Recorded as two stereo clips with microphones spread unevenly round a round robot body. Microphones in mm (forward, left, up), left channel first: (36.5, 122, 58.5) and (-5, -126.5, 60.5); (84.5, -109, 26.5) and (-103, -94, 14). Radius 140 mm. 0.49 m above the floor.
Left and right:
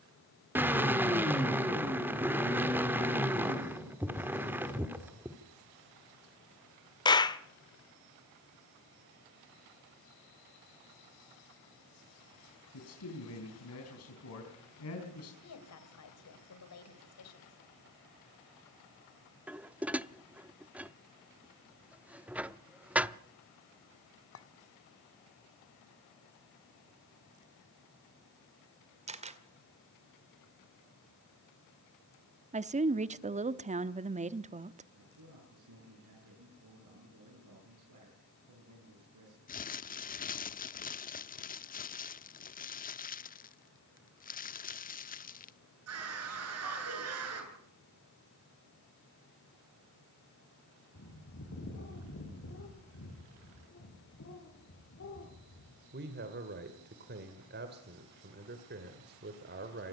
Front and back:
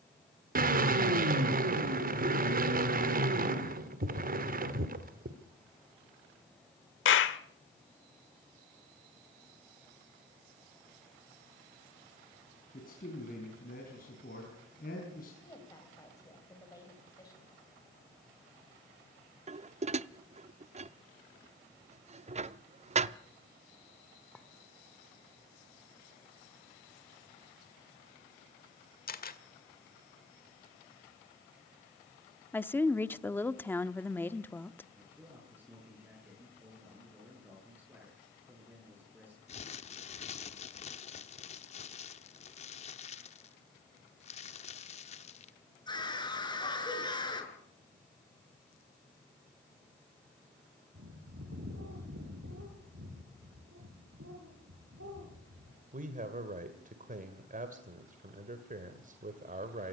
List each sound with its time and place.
0.6 s a drill: straight behind, 2.0 m
7.0 s a clap: 10° left, 1.1 m
12.7 s a man speaking: 55° left, 4.5 m
15.4 s a woman speaking: 75° left, 3.5 m
19.5 s dishes clattering: straight behind, 0.6 m
24.4 s a clink: 80° left, 1.2 m
29.1 s a camera shutter: 40° right, 2.0 m
32.5 s a woman speaking: 80° right, 0.8 m
34.9 s a man speaking: 105° right, 9 m
39.5 s crumpling: 40° left, 0.9 m
45.9 s a scream: 70° right, 7 m
51.0 s a bird: 125° left, 5.5 m
55.9 s a man speaking: 145° right, 2.0 m